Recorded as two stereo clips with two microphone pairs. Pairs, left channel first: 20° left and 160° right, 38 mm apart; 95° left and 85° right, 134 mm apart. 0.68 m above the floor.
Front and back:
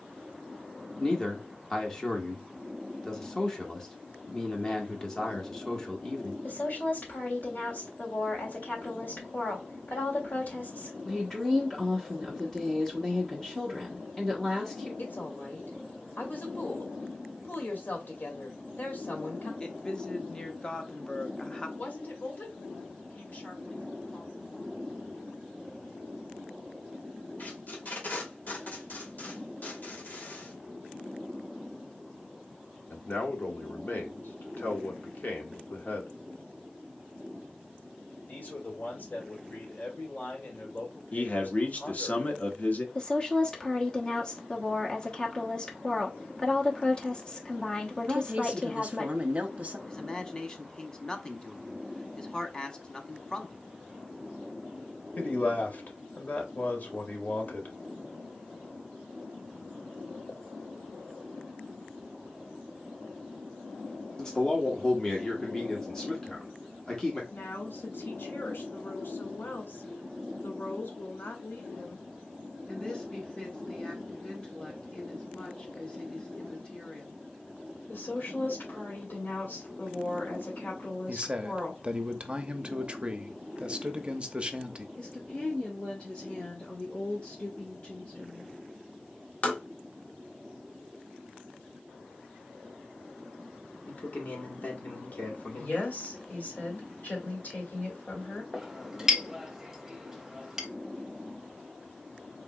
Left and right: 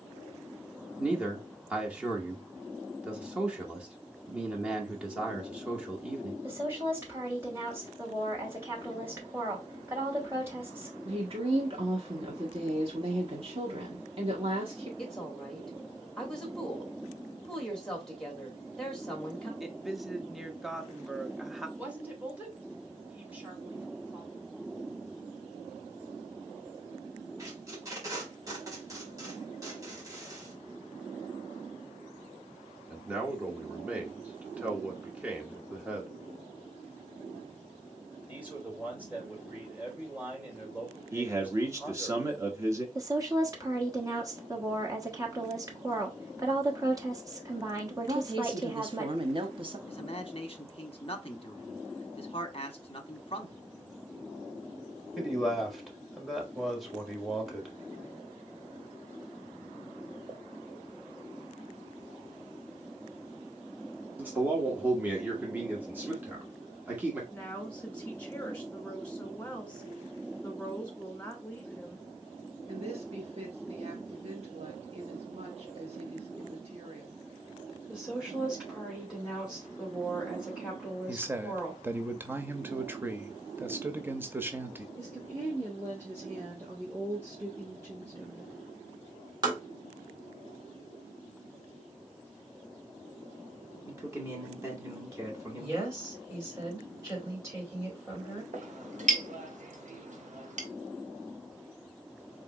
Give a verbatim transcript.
Neither, I assure you, does a socialist mean a man who desires a social evening. The Socialist Party denounced the war as a capitalist quarrel, but all the protests... They dreamed often of the days when they had been children, and at last you... It's all right. I was a fool. Pull yourself together. There's someone coming. It visited near Gothenburg. Aha. Wasn't it Bolton? Came sharply from the phone. And now it only remains to tell what became of the head. These were the ones that would read every line in their local... He had reached the summit of his... The Socialist Party denounced the war as a capitalist quarrel, but all the protests combined were too slight to have much... His imagination thinks nothing to him. His heart asks nothing from him. He laughed, and that was what he wanted. Since the law won't hold me at your convenience in Smithtown, I keep my... Now, since he cherished the rose so well, the rose will not leave him. And this befits the active intellect inasmuch as it is immaterial. The Socialist Party denounced the war as a capitalist he said quarrel. That he would tie him to a tree that stood against the shanty. His companion leant his hand on the old stooping tombstone. He took him in and fed him and cared for him. Yes, he said, gently taking it from her.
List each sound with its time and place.
1.0 s a man speaking: 20° right, 1.2 m
6.4 s a woman speaking: 10° right, 3 m
11.1 s a woman speaking: 50° right, 1.4 m
15.0 s a woman speaking: 10° left, 1.4 m
19.6 s a woman speaking: straight ahead, 0.7 m
21.8 s a woman speaking: 5° right, 2.0 m
27.4 s tape being pulled: 20° right, 1.9 m
32.9 s a man speaking: 5° right, 1.3 m
38.3 s a man speaking: 5° right, 2.5 m
41.1 s a man speaking: 20° right, 1.2 m
43.0 s a woman speaking: 30° right, 1.1 m
48.1 s a woman speaking: 120° right, 0.9 m
49.9 s a man speaking: 80° left, 0.8 m
55.2 s a man speaking: 5° left, 1.6 m
60.3 s a pop: 25° right, 1.8 m
64.2 s a man speaking: 25° right, 1.2 m
67.3 s a woman speaking: 20° left, 1.9 m
72.7 s a woman speaking: 45° right, 1.5 m
77.9 s a woman speaking: straight ahead, 2.5 m
81.1 s a man speaking: 140° right, 0.6 m
85.0 s a woman speaking: 20° right, 1.9 m
89.4 s tapping: 30° right, 1.6 m
93.8 s a man speaking: 15° right, 2 m
95.6 s a woman speaking: 15° right, 3 m
98.5 s a clink: 80° right, 1.1 m